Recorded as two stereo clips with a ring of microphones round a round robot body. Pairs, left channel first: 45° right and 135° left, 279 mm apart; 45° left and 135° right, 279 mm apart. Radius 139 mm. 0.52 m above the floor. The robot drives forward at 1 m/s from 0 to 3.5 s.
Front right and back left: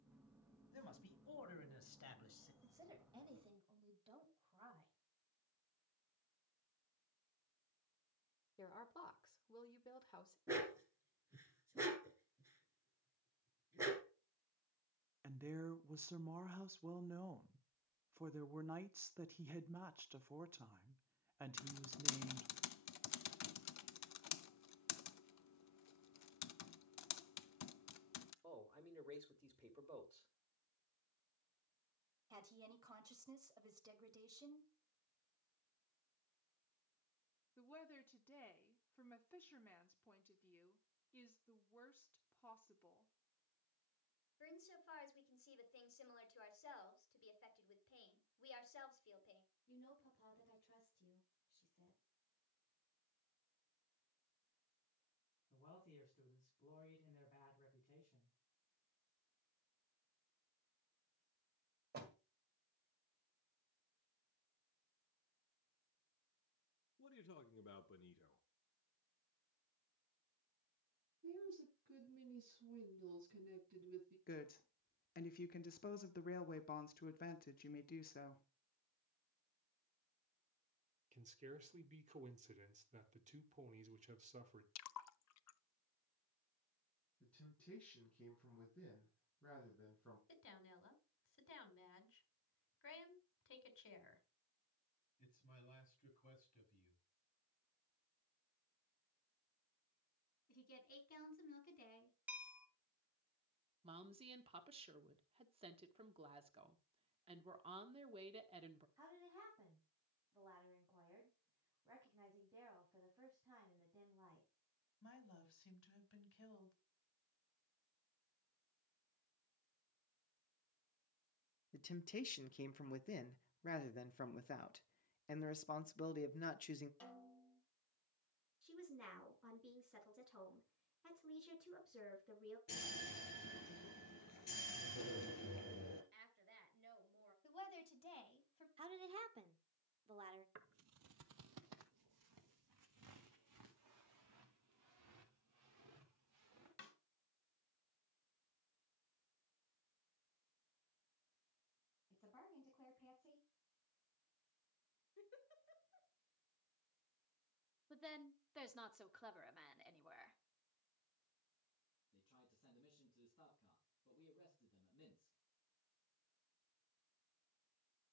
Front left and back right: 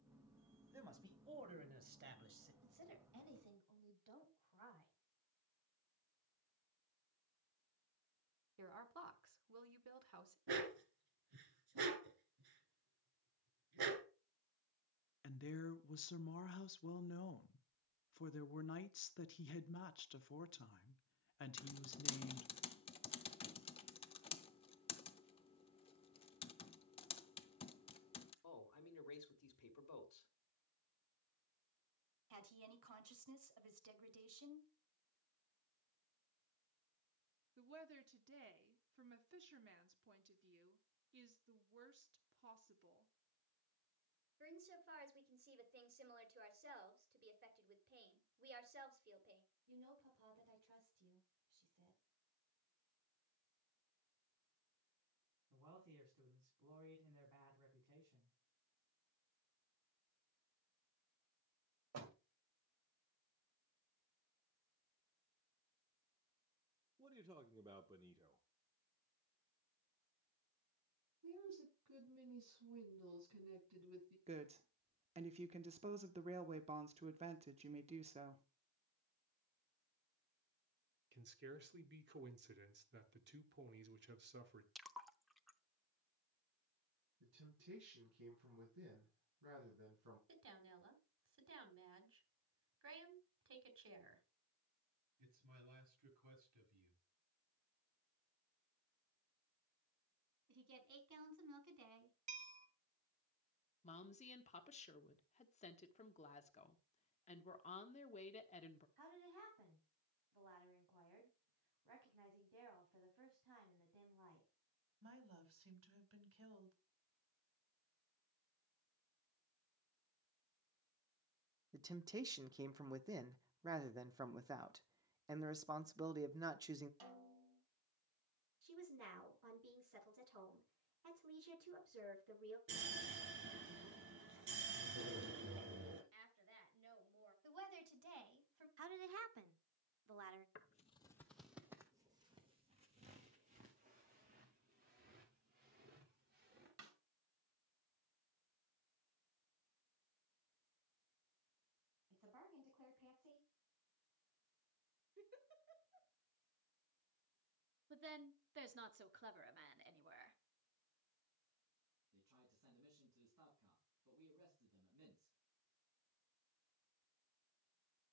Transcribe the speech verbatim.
There must be order in an established city. Consider anything, only don't cry. Here are blocks. Will you build houses? And there was Sir Marhaus well known, for there were knights that he had matched aforetime, and he was named Oh, I mean a race with these paper boats. Had he any consciousness of his degradation? The weather today, from a fisherman's point of view, is the worst possible. For insofar as we conceive a thing similar to ourselves to be affected with pain, we ourselves feel pain. You know, Papa, that I trust you, she said. The wealthier students gloried in their bad reputation. What are you talking about, Benito? There's a good many swindles connected with the... Good. And if you can dispose of the railway bonds to advantage, you may do so. It can scarcely be coincidence that the two ponies which have suffered... The temptation came from within, rather than from... Sit down, Ella. Sit down, Madge. Graham, take a chair. It's my last request of you. If you get eight gallons of milk a day... Momsey and Papa Sherwood had sent it from Glasgow, and were on their way to Edinburgh. How did it happen? The latter inquired, recognizing Darrow for the first time in the dim light. My love seemed to have been killed. The temptation came from within, rather than from without, and the responsibility of not choosing... She was now, on being settled at home, at leisure to observe the real... After that, no more. The weather today... For... How did it happen? The latter... It's a bargain, declared Patsy. But then, there's not so clever a man anywhere. They tried to send a mission to Stavka, but we arrested them at Minsk.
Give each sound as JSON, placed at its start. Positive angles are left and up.
{"t": 0.7, "sound": "a man speaking", "azimuth_deg": -55, "distance_m": 3.0}
{"t": 2.6, "sound": "a woman speaking", "azimuth_deg": -145, "distance_m": 3.0}
{"t": 8.6, "sound": "a woman speaking", "azimuth_deg": -115, "distance_m": 1.6}
{"t": 10.5, "sound": "a dog barking", "azimuth_deg": -145, "distance_m": 2.5}
{"t": 15.2, "sound": "a woman speaking", "azimuth_deg": 55, "distance_m": 0.8}
{"t": 21.6, "sound": "typing on a keyboard", "azimuth_deg": -25, "distance_m": 0.6}
{"t": 28.4, "sound": "a man speaking", "azimuth_deg": 55, "distance_m": 1.6}
{"t": 32.3, "sound": "a woman speaking", "azimuth_deg": -150, "distance_m": 2.5}
{"t": 37.6, "sound": "a woman speaking", "azimuth_deg": -125, "distance_m": 1.2}
{"t": 44.4, "sound": "a woman speaking", "azimuth_deg": -80, "distance_m": 2.5}
{"t": 49.7, "sound": "a woman speaking", "azimuth_deg": -100, "distance_m": 7.5}
{"t": 55.5, "sound": "a man speaking", "azimuth_deg": -110, "distance_m": 5.5}
{"t": 61.9, "sound": "a door slam", "azimuth_deg": -170, "distance_m": 2.0}
{"t": 67.0, "sound": "a man speaking", "azimuth_deg": -65, "distance_m": 0.8}
{"t": 71.2, "sound": "a woman speaking", "azimuth_deg": -165, "distance_m": 4.0}
{"t": 74.3, "sound": "a woman speaking", "azimuth_deg": -80, "distance_m": 0.9}
{"t": 81.1, "sound": "a man speaking", "azimuth_deg": -170, "distance_m": 1.6}
{"t": 84.8, "sound": "a splash", "azimuth_deg": -45, "distance_m": 0.6}
{"t": 87.2, "sound": "a man speaking", "azimuth_deg": -130, "distance_m": 5.5}
{"t": 90.3, "sound": "a woman speaking", "azimuth_deg": -90, "distance_m": 3.0}
{"t": 95.2, "sound": "a man speaking", "azimuth_deg": -110, "distance_m": 9.5}
{"t": 100.5, "sound": "a woman speaking", "azimuth_deg": -105, "distance_m": 4.0}
{"t": 102.3, "sound": "a bell", "azimuth_deg": -145, "distance_m": 1.3}
{"t": 103.8, "sound": "a woman speaking", "azimuth_deg": 85, "distance_m": 1.2}
{"t": 109.0, "sound": "a woman speaking", "azimuth_deg": -145, "distance_m": 3.5}
{"t": 115.0, "sound": "a woman speaking", "azimuth_deg": -90, "distance_m": 4.0}
{"t": 121.7, "sound": "a man speaking", "azimuth_deg": -70, "distance_m": 0.8}
{"t": 127.0, "sound": "a snare drum", "azimuth_deg": -130, "distance_m": 2.5}
{"t": 128.6, "sound": "a woman speaking", "azimuth_deg": -140, "distance_m": 7.0}
{"t": 132.7, "sound": "a bell", "azimuth_deg": -90, "distance_m": 5.5}
{"t": 136.1, "sound": "a woman speaking", "azimuth_deg": -175, "distance_m": 2.5}
{"t": 137.4, "sound": "a woman speaking", "azimuth_deg": -115, "distance_m": 3.5}
{"t": 138.8, "sound": "a woman speaking", "azimuth_deg": -160, "distance_m": 1.1}
{"t": 140.6, "sound": "footsteps", "azimuth_deg": 95, "distance_m": 0.8}
{"t": 146.8, "sound": "a snare drum", "azimuth_deg": -95, "distance_m": 3.5}
{"t": 152.1, "sound": "a woman speaking", "azimuth_deg": -125, "distance_m": 4.5}
{"t": 155.2, "sound": "a giggle", "azimuth_deg": -85, "distance_m": 2.5}
{"t": 157.9, "sound": "a woman speaking", "azimuth_deg": -135, "distance_m": 1.3}
{"t": 162.1, "sound": "a man speaking", "azimuth_deg": -120, "distance_m": 5.5}